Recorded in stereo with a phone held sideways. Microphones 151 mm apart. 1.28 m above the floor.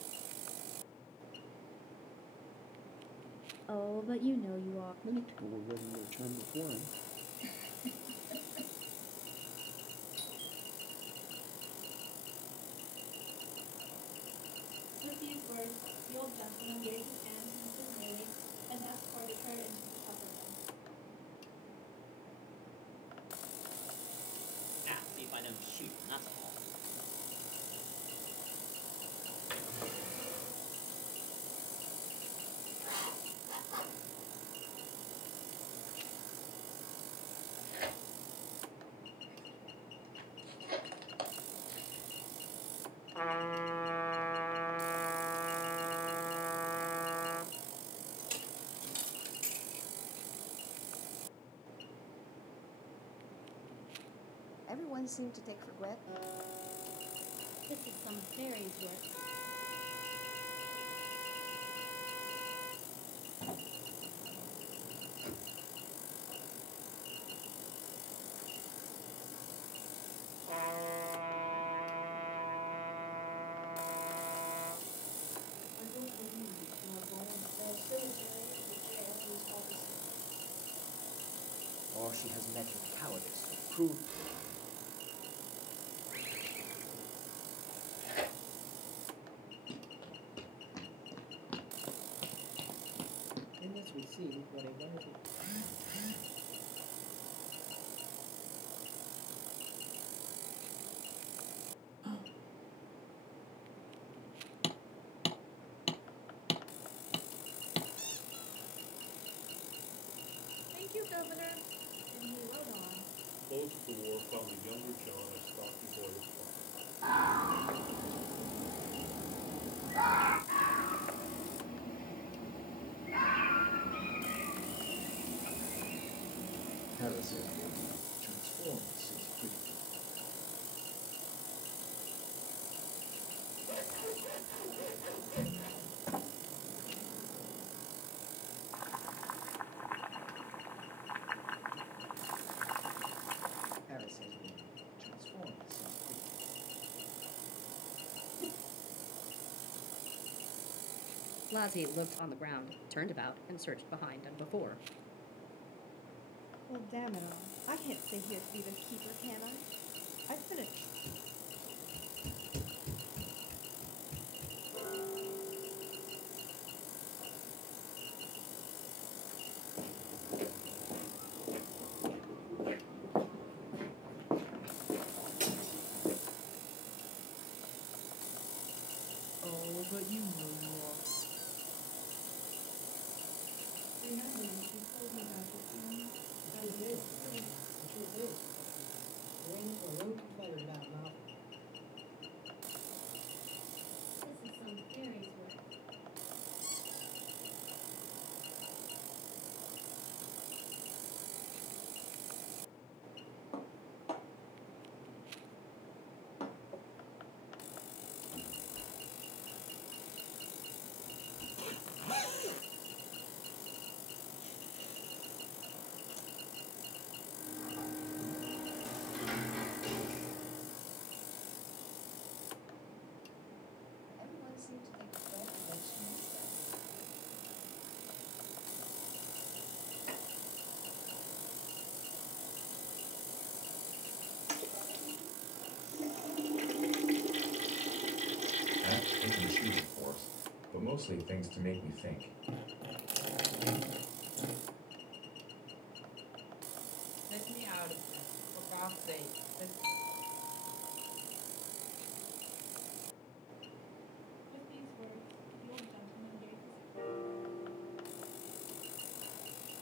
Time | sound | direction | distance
3.7 | a woman speaking | 10° left (ahead or behind) | 0.5 m
5.0 | a man speaking | 45° right (ahead or behind) | 0.7 m
7.4 | a giggle | 85° left | 3.5 m
10.2 | a doorbell | 55° left (ahead or behind) | 3.5 m
15.0 | a woman speaking | 45° right (ahead or behind) | 7.5 m
24.8 | a man speaking | 55° right (ahead or behind) | 1.3 m
29.5 | a drawer | 10° right (ahead or behind) | 3.5 m
32.8 | writing | 30° right (ahead or behind) | 5 m
37.4 | tearing paper | 85° right | 1.8 m
43.1 | a trumpet | 15° left (ahead or behind) | 1.7 m
48.2 | a dropped coin | 65° right (ahead or behind) | 1.6 m
54.7 | a woman speaking | 20° left (ahead or behind) | 0.7 m
56.1 | a guitar | 70° right (ahead or behind) | 6 m
57.7 | a woman speaking | 45° right (ahead or behind) | 0.9 m
59.1 | a violin | 15° left (ahead or behind) | 1.0 m
63.4 | a sliding door | 40° left (ahead or behind) | 2.0 m
65.2 | a door slam | 75° right (ahead or behind) | 5.5 m
70.5 | a trumpet | 55° right (ahead or behind) | 2.5 m
75.8 | a woman speaking | 55° left (ahead or behind) | 5 m
77.5 | a woman speaking | 70° right (ahead or behind) | 6.5 m
81.9 | a man speaking | 20° right (ahead or behind) | 1.3 m
84.1 | an explosion | 10° right (ahead or behind) | 2.5 m
86.1 | a bird | 15° right (ahead or behind) | 1.7 m
87.7 | tearing paper | 70° left (ahead or behind) | 2.5 m
89.7 | running footsteps | 30° left (ahead or behind) | 4 m
93.6 | a man speaking | 85° right | 1.3 m
95.2 | a phone buzzing | 80° right | 5.5 m
102.0 | a gasp | 30° right (ahead or behind) | 1.4 m
104.6 | hammering | 45° left (ahead or behind) | 0.5 m
108.0 | a squeak | 10° left (ahead or behind) | 1.1 m
110.7 | a woman speaking | 80° right | 1.5 m
113.3 | a man speaking | 70° right (ahead or behind) | 1.9 m
117.0 | a scream | 30° right (ahead or behind) | 4 m
120.5 | a scream | 70° left (ahead or behind) | 1.8 m
127.0 | a man speaking | 30° left (ahead or behind) | 1.9 m
133.7 | scissors | 55° left (ahead or behind) | 5 m
136.1 | a sliding door | 20° left (ahead or behind) | 1.0 m
138.7 | boiling | 15° left (ahead or behind) | 0.7 m
143.9 | a man speaking | 5° left (ahead or behind) | 1.6 m
148.4 | a whoosh | centre (ahead or behind) | 1.7 m
151.5 | a woman speaking | 85° left | 0.6 m
156.7 | a woman speaking | 50° left (ahead or behind) | 0.8 m
160.8 | tape being pulled | 70° right (ahead or behind) | 6.5 m
164.7 | a piano | 25° left (ahead or behind) | 1.0 m
169.8 | footsteps | 55° right (ahead or behind) | 6 m
175.4 | breaking glass | 60° right (ahead or behind) | 6.5 m
179.4 | a woman speaking | 10° left (ahead or behind) | 1.0 m
181.1 | a squeak | 25° left (ahead or behind) | 0.5 m
184.0 | a woman speaking | 65° left (ahead or behind) | 3 m
186.4 | a man speaking | 60° right (ahead or behind) | 7 m
187.8 | a man speaking | 40° right (ahead or behind) | 2.5 m
194.2 | a woman speaking | 50° right (ahead or behind) | 6 m
196.6 | a squeak | 55° right (ahead or behind) | 5.5 m
203.5 | dishes clattering | 45° left (ahead or behind) | 1.6 m
208.3 | a cupboard door | 50° left (ahead or behind) | 1.4 m
211.6 | a zipper | 45° left (ahead or behind) | 0.8 m
217.3 | a sliding door | centre (ahead or behind) | 3 m
224.2 | a woman speaking | 30° right (ahead or behind) | 3 m
230.1 | chopping | 80° right | 6 m
234.5 | a toilet flushing | 50° right (ahead or behind) | 0.9 m
238.8 | a man speaking | 85° right | 5.5 m
242.5 | dripping | 40° right (ahead or behind) | 1.6 m
247.3 | a woman speaking | 70° left (ahead or behind) | 2.5 m
249.8 | a bell | 35° left (ahead or behind) | 2 m
254.5 | a woman speaking | 45° right (ahead or behind) | 7 m
256.9 | a piano | 50° left (ahead or behind) | 0.9 m